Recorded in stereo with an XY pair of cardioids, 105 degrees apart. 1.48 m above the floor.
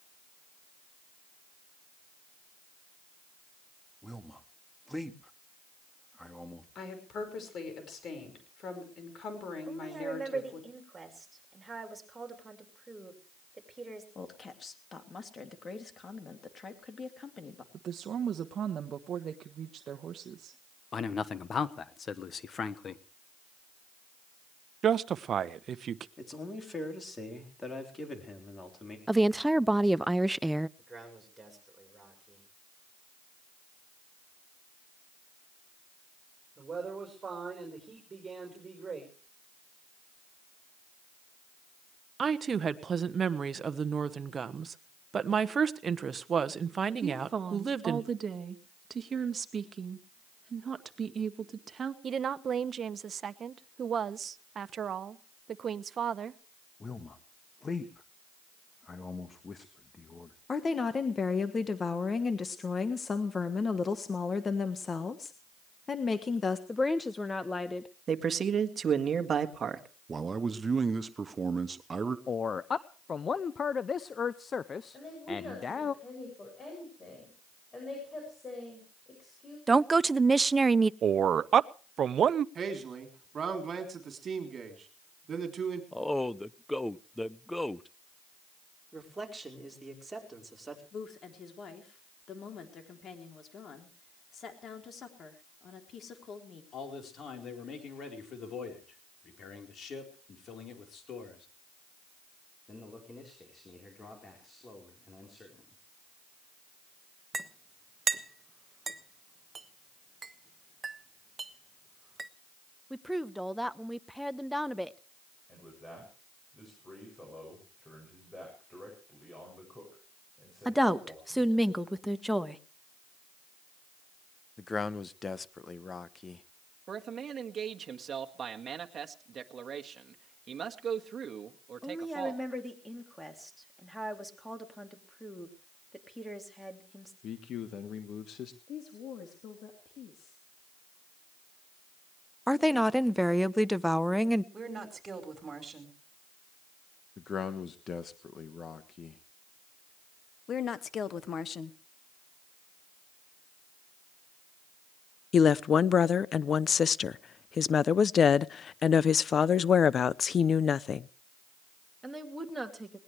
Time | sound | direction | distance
4.0 | a man speaking | 5° left | 1.9 m
6.8 | a woman speaking | 60° left | 5.5 m
9.7 | a woman speaking | 15° right | 5 m
14.2 | a woman speaking | 40° left | 3 m
17.7 | a woman speaking | 50° right | 1.1 m
20.9 | a man speaking | 45° left | 1.2 m
24.8 | a man speaking | 55° right | 0.9 m
26.2 | a man speaking | 25° left | 4 m
29.1 | a woman speaking | 10° right | 0.5 m
30.8 | a man speaking | 10° right | 7 m
36.6 | a man speaking | 30° right | 5 m
42.2 | a woman speaking | 40° right | 1.2 m
47.0 | a woman speaking | 40° right | 1.8 m
52.0 | a woman speaking | 45° right | 0.9 m
56.8 | a man speaking | 30° left | 1.5 m
60.5 | a woman speaking | 35° left | 1.3 m
66.7 | a woman speaking | 20° left | 0.8 m
68.1 | a man speaking | 45° right | 1.7 m
70.1 | a man speaking | 30° right | 0.9 m
72.3 | a man speaking | 40° left | 0.6 m
74.9 | a woman speaking | 30° left | 7 m
79.7 | a woman speaking | 25° right | 0.5 m
81.0 | a man speaking | 55° right | 0.6 m
82.5 | a man speaking | 45° right | 3.5 m
85.9 | a man speaking | 10° left | 0.7 m
88.9 | a man speaking | 10° right | 5 m
90.9 | a woman speaking | 55° left | 3.5 m
96.7 | a man speaking | 60° left | 4.5 m
102.7 | a man speaking | 30° left | 4 m
107.3 | a clink | 25° right | 1.1 m
112.9 | a woman speaking | straight ahead | 0.9 m
115.5 | a man speaking | 20° left | 7 m
120.7 | a woman speaking | straight ahead | 1.3 m
124.6 | a man speaking | 30° left | 0.9 m
126.9 | a man speaking | 45° right | 1.7 m
131.8 | a woman speaking | 5° left | 3 m
137.2 | a man speaking | 65° left | 1.5 m
138.7 | a woman speaking | 65° left | 3 m
142.5 | a woman speaking | straight ahead | 0.8 m
144.5 | a woman speaking | 35° right | 5 m
147.2 | a man speaking | 45° left | 1.2 m
150.5 | a woman speaking | 50° left | 1.2 m
155.3 | a woman speaking | 45° left | 0.6 m
162.0 | a woman speaking | 15° right | 3 m